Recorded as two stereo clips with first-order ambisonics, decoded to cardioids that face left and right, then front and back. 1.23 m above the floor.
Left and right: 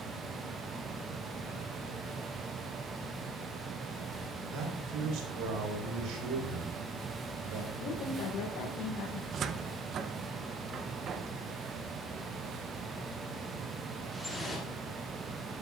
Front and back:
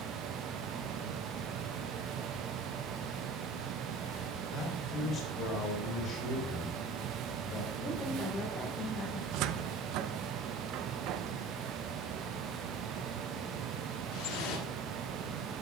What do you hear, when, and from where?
4.5 s a man speaking: 55° right, 4 m
7.8 s a woman speaking: 65° left, 3 m
9.3 s a cupboard door: 150° right, 0.5 m
14.1 s dripping: 5° left, 2.5 m